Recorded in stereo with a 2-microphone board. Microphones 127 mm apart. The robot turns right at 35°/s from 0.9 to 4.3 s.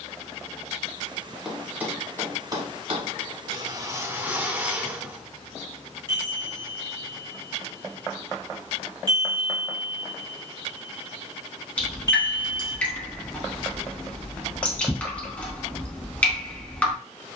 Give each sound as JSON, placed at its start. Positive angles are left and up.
{"t": 1.4, "sound": "a thud", "side_deg": -5, "distance_m": 0.8}
{"t": 3.5, "sound": "a whoosh", "side_deg": -40, "distance_m": 0.5}
{"t": 6.1, "sound": "a chime", "side_deg": -40, "distance_m": 1.9}
{"t": 11.8, "sound": "dripping", "side_deg": 10, "distance_m": 1.0}